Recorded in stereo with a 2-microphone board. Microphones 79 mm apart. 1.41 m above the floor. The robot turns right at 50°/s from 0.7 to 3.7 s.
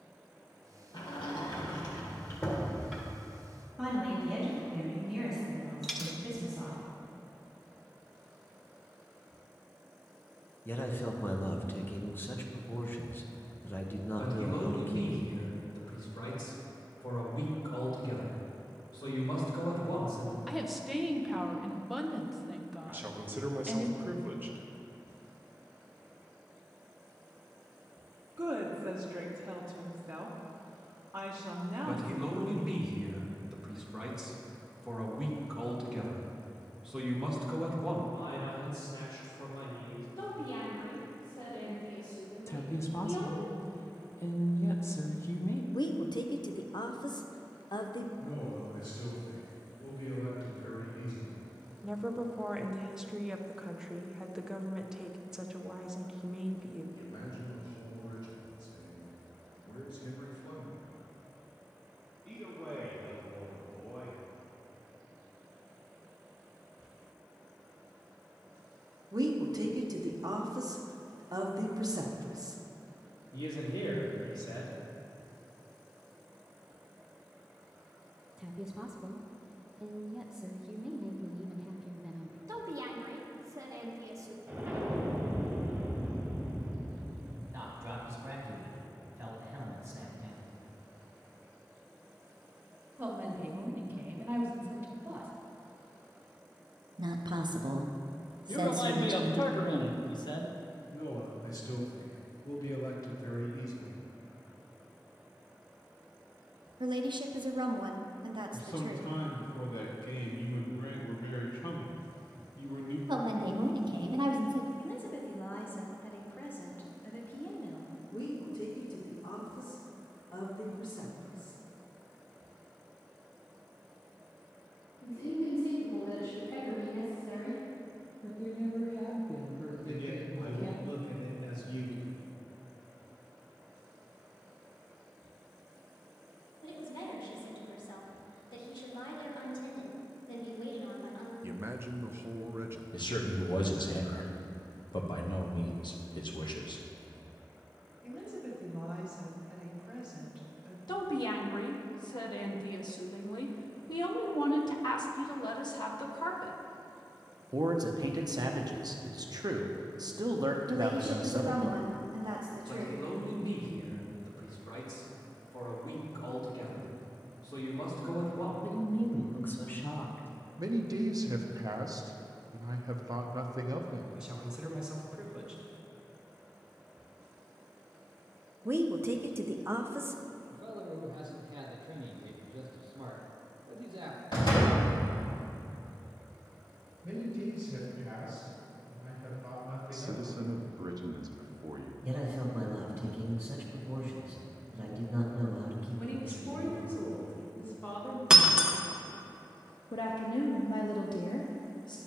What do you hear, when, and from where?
0.9 s a sliding door: 75° left (ahead or behind), 1.6 m; by 3.0 s centre (ahead or behind), 1.6 m
3.8 s a woman speaking: 5° right (ahead or behind), 2.5 m
5.8 s a dropped coin: centre (ahead or behind), 0.7 m
10.7 s a man speaking: 30° left (ahead or behind), 0.8 m
14.2 s a man speaking: 70° left (ahead or behind), 2.5 m
20.5 s a woman speaking: centre (ahead or behind), 0.8 m
22.9 s a man speaking: 25° right (ahead or behind), 0.9 m
28.4 s a woman speaking: 35° right (ahead or behind), 0.8 m
31.8 s a man speaking: 5° right (ahead or behind), 1.6 m
38.1 s a man speaking: 80° left, 2.5 m
40.2 s a woman speaking: 60° left (ahead or behind), 1.4 m
42.5 s a woman speaking: 35° left (ahead or behind), 0.8 m
45.7 s a woman speaking: 65° left (ahead or behind), 0.6 m
48.2 s a man speaking: 70° left (ahead or behind), 2 m
51.8 s a woman speaking: 10° right (ahead or behind), 0.7 m
56.9 s a man speaking: 85° left, 2 m
62.2 s a man speaking: 15° left (ahead or behind), 1.7 m
69.1 s a woman speaking: 50° right (ahead or behind), 0.8 m
73.3 s a man speaking: 65° left (ahead or behind), 1.8 m
78.4 s a woman speaking: 10° right (ahead or behind), 0.5 m
82.5 s a woman speaking: 40° right (ahead or behind), 1.1 m
84.5 s an explosion: 25° right (ahead or behind), 2.5 m
87.5 s a man speaking: 30° right (ahead or behind), 2.5 m
93.0 s a woman speaking: 25° right (ahead or behind), 1.4 m
97.0 s a woman speaking: 65° right (ahead or behind), 0.6 m
98.5 s a man speaking: 65° left (ahead or behind), 0.9 m
100.9 s a man speaking: 45° left (ahead or behind), 1.4 m
106.8 s a woman speaking: 75° right (ahead or behind), 0.6 m
108.5 s a man speaking: 70° left (ahead or behind), 1.1 m
113.1 s a woman speaking: 70° right (ahead or behind), 0.9 m
114.8 s a woman speaking: 25° left (ahead or behind), 0.9 m
118.1 s a woman speaking: 75° left (ahead or behind), 1.8 m
125.0 s a woman speaking: 50° left (ahead or behind), 3 m
128.2 s a woman speaking: 30° left (ahead or behind), 1.3 m
129.8 s a man speaking: 90° left, 2 m
136.6 s a woman speaking: 75° left (ahead or behind), 1.9 m
141.4 s a man speaking: 30° right (ahead or behind), 0.6 m
142.9 s a man speaking: 70° left (ahead or behind), 0.9 m
148.0 s a woman speaking: 15° right (ahead or behind), 2.5 m
150.9 s a woman speaking: 65° left (ahead or behind), 0.9 m
157.5 s a man speaking: 55° right (ahead or behind), 0.7 m
160.7 s a woman speaking: 60° right (ahead or behind), 0.7 m
162.7 s a man speaking: 65° left (ahead or behind), 2.5 m
168.6 s a woman speaking: 25° left (ahead or behind), 1.0 m
170.6 s a man speaking: 50° right (ahead or behind), 0.6 m
174.1 s a man speaking: 10° right (ahead or behind), 1.5 m
178.7 s a woman speaking: 30° right (ahead or behind), 0.6 m
180.5 s a man speaking: 65° right (ahead or behind), 0.8 m
184.3 s a door slam: 80° left, 2.5 m
187.0 s a man speaking: 20° right (ahead or behind), 3 m
189.9 s a man speaking: 55° right (ahead or behind), 0.7 m
192.0 s a man speaking: 35° right (ahead or behind), 1.3 m
196.0 s a woman speaking: 25° left (ahead or behind), 2 m
198.3 s breaking glass: 10° right (ahead or behind), 0.7 m
199.9 s a woman speaking: 70° left (ahead or behind), 0.6 m